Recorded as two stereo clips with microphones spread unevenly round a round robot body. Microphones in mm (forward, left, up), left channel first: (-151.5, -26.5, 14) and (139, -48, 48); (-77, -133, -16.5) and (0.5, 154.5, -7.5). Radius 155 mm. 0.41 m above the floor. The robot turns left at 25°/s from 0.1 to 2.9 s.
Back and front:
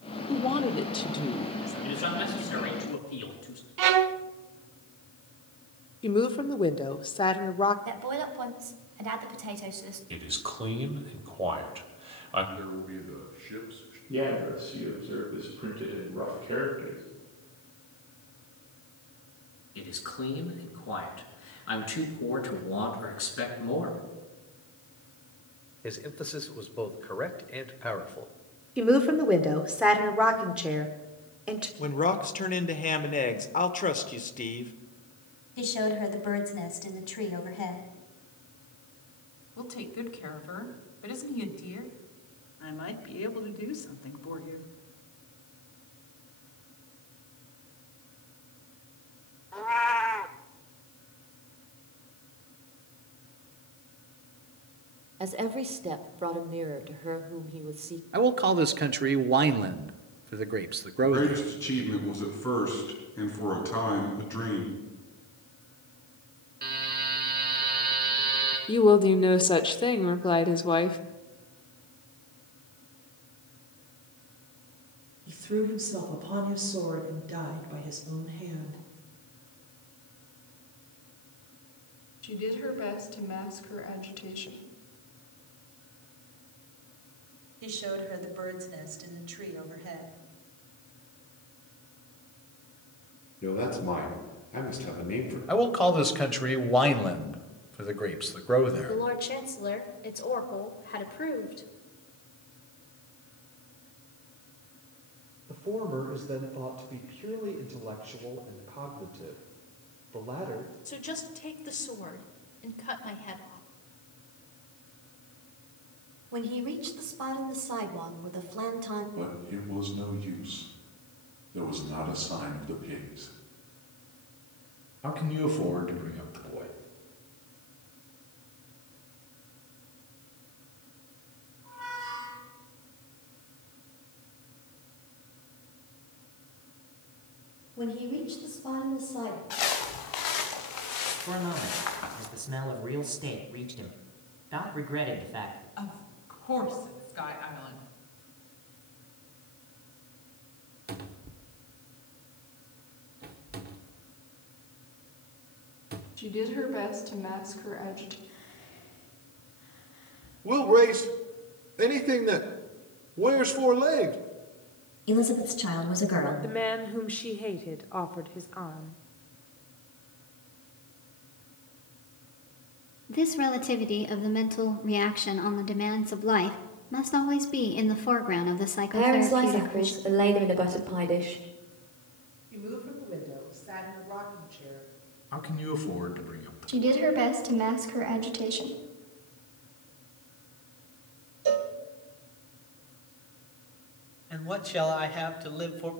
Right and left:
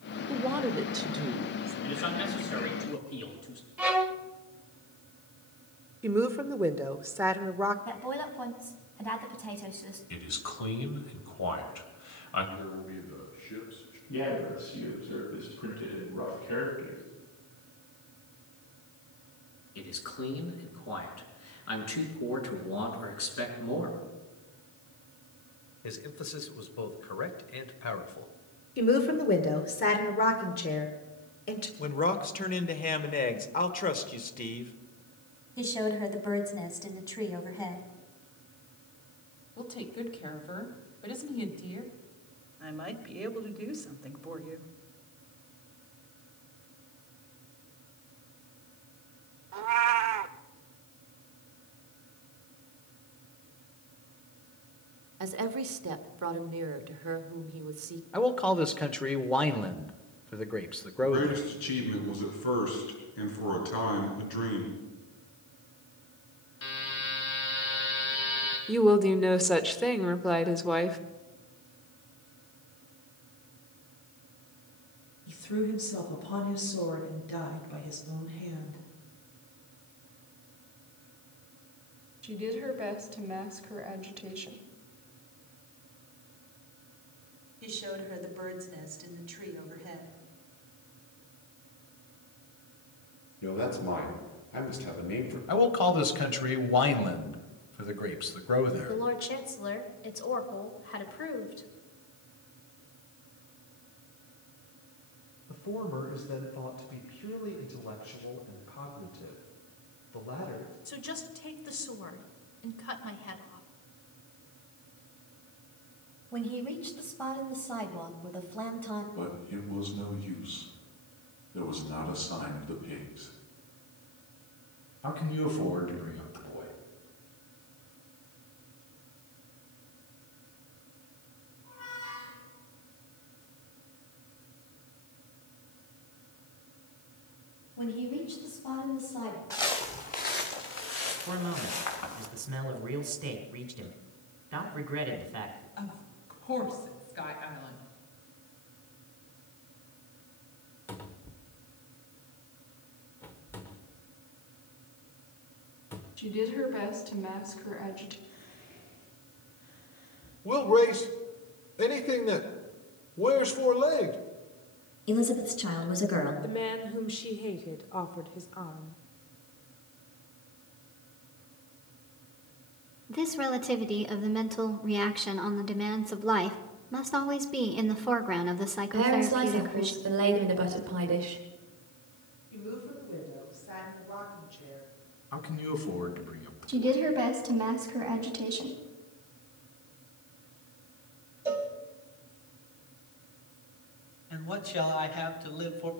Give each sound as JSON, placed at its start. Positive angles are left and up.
{"t": 0.3, "sound": "a woman speaking", "azimuth_deg": 160, "distance_m": 0.8}
{"t": 1.8, "sound": "a man speaking", "azimuth_deg": -120, "distance_m": 6.0}
{"t": 3.8, "sound": "a violin", "azimuth_deg": -10, "distance_m": 0.7}
{"t": 6.0, "sound": "a woman speaking", "azimuth_deg": 150, "distance_m": 0.8}
{"t": 7.8, "sound": "a woman speaking", "azimuth_deg": -20, "distance_m": 2.0}
{"t": 10.1, "sound": "a man speaking", "azimuth_deg": -75, "distance_m": 2.5}
{"t": 12.5, "sound": "a man speaking", "azimuth_deg": -55, "distance_m": 6.5}
{"t": 14.1, "sound": "a man speaking", "azimuth_deg": -75, "distance_m": 9.0}
{"t": 19.8, "sound": "a man speaking", "azimuth_deg": -140, "distance_m": 4.5}
{"t": 25.8, "sound": "a man speaking", "azimuth_deg": -105, "distance_m": 1.5}
{"t": 28.8, "sound": "a woman speaking", "azimuth_deg": -100, "distance_m": 1.4}
{"t": 31.8, "sound": "a man speaking", "azimuth_deg": -150, "distance_m": 1.2}
{"t": 35.6, "sound": "a woman speaking", "azimuth_deg": 175, "distance_m": 3.0}
{"t": 39.6, "sound": "a woman speaking", "azimuth_deg": -175, "distance_m": 2.0}
{"t": 42.6, "sound": "a woman speaking", "azimuth_deg": 165, "distance_m": 1.5}
{"t": 49.5, "sound": "a cat meowing", "azimuth_deg": 95, "distance_m": 0.6}
{"t": 55.2, "sound": "a woman speaking", "azimuth_deg": 65, "distance_m": 0.9}
{"t": 58.1, "sound": "a man speaking", "azimuth_deg": -25, "distance_m": 0.8}
{"t": 61.0, "sound": "a man speaking", "azimuth_deg": -105, "distance_m": 4.5}
{"t": 66.6, "sound": "a buzzer", "azimuth_deg": -65, "distance_m": 3.5}
{"t": 68.7, "sound": "a woman speaking", "azimuth_deg": 170, "distance_m": 0.9}
{"t": 75.3, "sound": "a woman speaking", "azimuth_deg": -65, "distance_m": 5.5}
{"t": 82.2, "sound": "a woman speaking", "azimuth_deg": 160, "distance_m": 2.0}
{"t": 87.6, "sound": "a woman speaking", "azimuth_deg": 15, "distance_m": 2.5}
{"t": 93.4, "sound": "a man speaking", "azimuth_deg": -120, "distance_m": 6.5}
{"t": 95.5, "sound": "a man speaking", "azimuth_deg": -100, "distance_m": 1.9}
{"t": 98.9, "sound": "a woman speaking", "azimuth_deg": -140, "distance_m": 2.0}
{"t": 105.5, "sound": "a man speaking", "azimuth_deg": -70, "distance_m": 2.0}
{"t": 110.8, "sound": "a woman speaking", "azimuth_deg": -130, "distance_m": 2.0}
{"t": 116.3, "sound": "a woman speaking", "azimuth_deg": -20, "distance_m": 2.0}
{"t": 119.2, "sound": "a man speaking", "azimuth_deg": -50, "distance_m": 8.5}
{"t": 125.0, "sound": "a man speaking", "azimuth_deg": -95, "distance_m": 9.0}
{"t": 131.6, "sound": "a squeak", "azimuth_deg": -50, "distance_m": 4.5}
{"t": 137.8, "sound": "a woman speaking", "azimuth_deg": -110, "distance_m": 9.0}
{"t": 139.5, "sound": "footsteps", "azimuth_deg": 175, "distance_m": 3.0}
{"t": 141.3, "sound": "a man speaking", "azimuth_deg": 70, "distance_m": 1.7}
{"t": 145.8, "sound": "a woman speaking", "azimuth_deg": -155, "distance_m": 3.0}
{"t": 150.9, "sound": "a cupboard door", "azimuth_deg": -35, "distance_m": 1.0}
{"t": 156.2, "sound": "a woman speaking", "azimuth_deg": -105, "distance_m": 4.0}
{"t": 158.3, "sound": "whispering", "azimuth_deg": -165, "distance_m": 4.0}
{"t": 160.4, "sound": "a man speaking", "azimuth_deg": -55, "distance_m": 1.2}
{"t": 165.1, "sound": "a woman speaking", "azimuth_deg": -150, "distance_m": 3.0}
{"t": 166.4, "sound": "a woman speaking", "azimuth_deg": -130, "distance_m": 0.7}
{"t": 173.1, "sound": "a woman speaking", "azimuth_deg": 165, "distance_m": 0.9}
{"t": 178.9, "sound": "a woman speaking", "azimuth_deg": 60, "distance_m": 1.6}
{"t": 182.5, "sound": "a woman speaking", "azimuth_deg": -65, "distance_m": 9.0}
{"t": 185.3, "sound": "a man speaking", "azimuth_deg": -140, "distance_m": 3.0}
{"t": 186.7, "sound": "a woman speaking", "azimuth_deg": -5, "distance_m": 2.5}
{"t": 191.4, "sound": "a cowbell", "azimuth_deg": -10, "distance_m": 1.6}
{"t": 194.3, "sound": "a man speaking", "azimuth_deg": -100, "distance_m": 2.5}